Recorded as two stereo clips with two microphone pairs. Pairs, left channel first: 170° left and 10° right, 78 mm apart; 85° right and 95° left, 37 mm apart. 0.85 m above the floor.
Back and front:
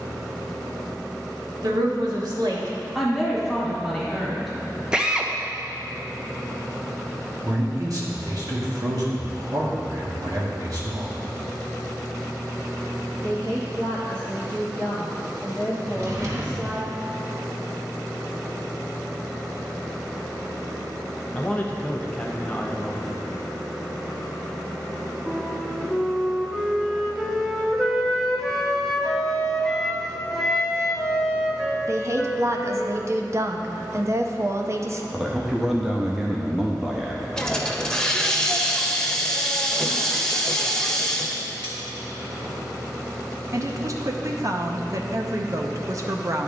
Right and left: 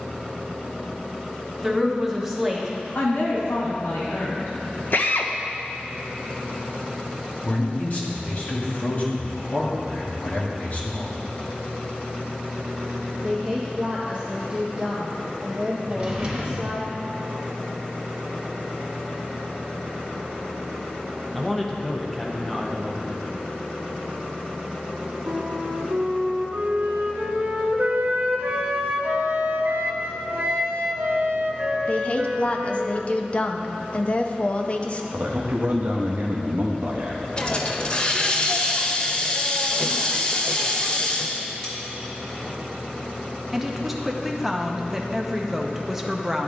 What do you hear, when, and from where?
1.6 s a woman speaking: 10° left, 1.2 m
3.0 s a woman speaking: 100° right, 1.6 m
4.9 s a drill: 95° right, 0.6 m
7.5 s a man speaking: 40° right, 1.5 m
13.2 s a woman speaking: 40° left, 1.3 m
15.9 s a drawer: 35° left, 1.1 m
21.4 s a man speaking: 160° right, 0.5 m
25.3 s a flute: 85° left, 0.7 m
31.9 s a woman speaking: 45° right, 0.5 m
35.1 s a man speaking: 75° left, 0.7 m
37.4 s a hiss: 125° right, 0.6 m
41.6 s cutlery clinking: 15° right, 1.0 m
43.5 s a woman speaking: 15° left, 0.6 m